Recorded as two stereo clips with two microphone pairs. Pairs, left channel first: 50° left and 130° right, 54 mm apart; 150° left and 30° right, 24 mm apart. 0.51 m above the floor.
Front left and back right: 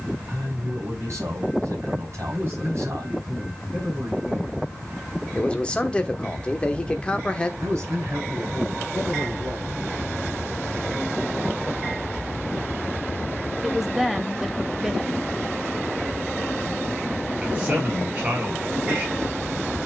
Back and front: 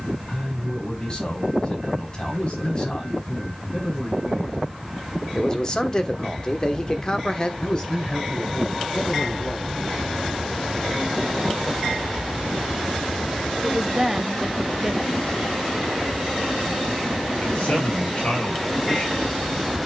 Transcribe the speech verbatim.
And what would be so? said Colonel Talbot with a sigh. It was with some difficulty that he could comprehend. I was unhappy at home, never went abroad. It was then that he forgave. Seven childish wishes.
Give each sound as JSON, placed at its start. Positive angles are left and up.
{"t": 0.3, "sound": "a man speaking", "azimuth_deg": -155, "distance_m": 4.0}
{"t": 2.3, "sound": "a man speaking", "azimuth_deg": 180, "distance_m": 6.5}
{"t": 5.3, "sound": "a man speaking", "azimuth_deg": 110, "distance_m": 1.1}
{"t": 7.6, "sound": "a man speaking", "azimuth_deg": -155, "distance_m": 3.0}
{"t": 13.6, "sound": "a woman speaking", "azimuth_deg": -50, "distance_m": 0.7}
{"t": 17.4, "sound": "a man speaking", "azimuth_deg": 165, "distance_m": 5.5}